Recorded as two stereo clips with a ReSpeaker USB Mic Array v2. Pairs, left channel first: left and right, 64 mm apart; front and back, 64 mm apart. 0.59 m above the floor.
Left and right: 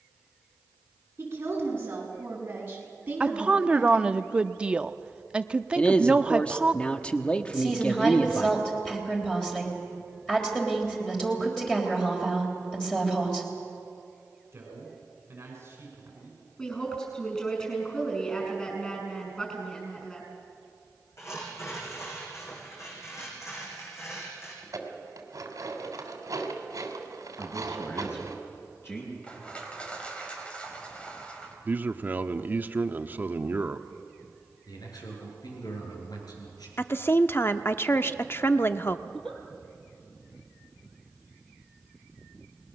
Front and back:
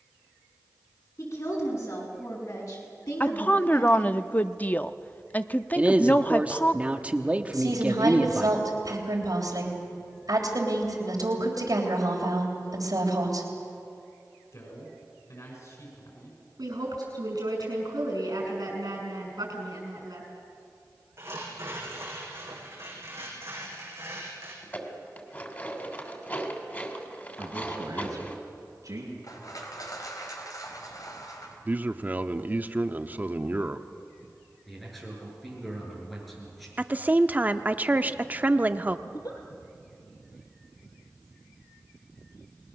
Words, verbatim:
I pondered on it a good deal, and could It think of is, of no course, hypothesis. now too late for me to give any Season with salt, advice. pepper, and parsley. Add to the meat and let all cook together a half hour and serve hot. We hoped to enjoy tranquility after that madman Buckingham had left. Eventually answered. Jean? These are found in Eastern and Southern Europe. The inexorable finger underwent much. At the same time, I cherished a trembling hope.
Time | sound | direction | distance
1.2 | a woman speaking | 30° right | 7 m
3.2 | a woman speaking | 35° right | 0.6 m
5.8 | a man speaking | 140° left | 1.1 m
7.5 | a woman speaking | 170° left | 3.5 m
14.5 | a man speaking | 40° right | 6 m
16.6 | a woman speaking | 165° left | 6.5 m
21.2 | tearing paper | 130° left | 9.5 m
24.6 | dishes clattering | 60° right | 3 m
27.4 | a man speaking | 145° left | 7 m
29.2 | crushing | 20° left | 3.5 m
31.6 | a man speaking | 130° right | 0.9 m
34.7 | a man speaking | 90° left | 7.5 m
36.8 | a woman speaking | 125° left | 0.9 m
39.1 | a giggle | 15° left | 3 m